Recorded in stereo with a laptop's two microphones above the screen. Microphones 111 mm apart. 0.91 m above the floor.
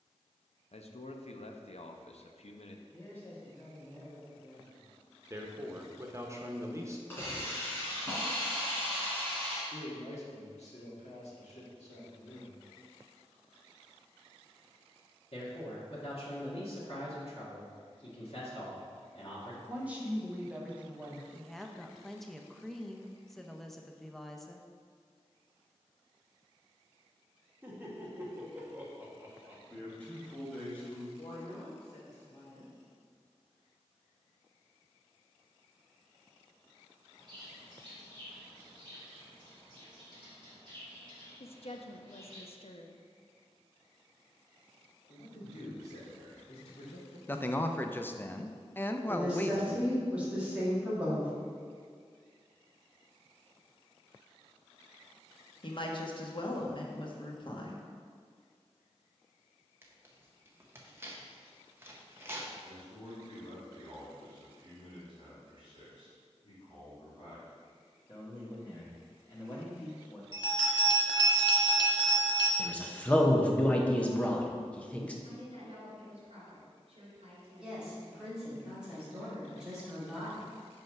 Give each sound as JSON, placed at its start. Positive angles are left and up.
{"t": 0.7, "sound": "a man speaking", "side_deg": 65, "distance_m": 0.6}
{"t": 2.9, "sound": "a man speaking", "side_deg": 20, "distance_m": 2.5}
{"t": 5.3, "sound": "a man speaking", "side_deg": -25, "distance_m": 1.0}
{"t": 7.1, "sound": "a hiss", "side_deg": 20, "distance_m": 2.0}
{"t": 9.7, "sound": "a man speaking", "side_deg": 75, "distance_m": 1.9}
{"t": 15.3, "sound": "a man speaking", "side_deg": 65, "distance_m": 1.8}
{"t": 19.7, "sound": "a woman speaking", "side_deg": -15, "distance_m": 1.0}
{"t": 21.3, "sound": "a woman speaking", "side_deg": 0, "distance_m": 0.7}
{"t": 27.6, "sound": "laughter", "side_deg": -20, "distance_m": 1.2}
{"t": 29.7, "sound": "a man speaking", "side_deg": 10, "distance_m": 1.6}
{"t": 31.2, "sound": "a woman speaking", "side_deg": 75, "distance_m": 2.5}
{"t": 37.2, "sound": "a bird", "side_deg": -40, "distance_m": 2.5}
{"t": 41.4, "sound": "a woman speaking", "side_deg": 60, "distance_m": 0.7}
{"t": 45.1, "sound": "a man speaking", "side_deg": 70, "distance_m": 2.5}
{"t": 47.3, "sound": "a man speaking", "side_deg": 20, "distance_m": 0.5}
{"t": 49.1, "sound": "a woman speaking", "side_deg": -10, "distance_m": 1.8}
{"t": 55.6, "sound": "a woman speaking", "side_deg": 45, "distance_m": 1.1}
{"t": 59.8, "sound": "tearing paper", "side_deg": -20, "distance_m": 0.8}
{"t": 62.6, "sound": "a man speaking", "side_deg": 45, "distance_m": 3.0}
{"t": 68.1, "sound": "a man speaking", "side_deg": 40, "distance_m": 1.4}
{"t": 70.3, "sound": "a bell", "side_deg": 50, "distance_m": 1.2}
{"t": 72.6, "sound": "a man speaking", "side_deg": 10, "distance_m": 0.8}
{"t": 75.2, "sound": "a woman speaking", "side_deg": -65, "distance_m": 2.5}
{"t": 77.6, "sound": "a woman speaking", "side_deg": -10, "distance_m": 2.5}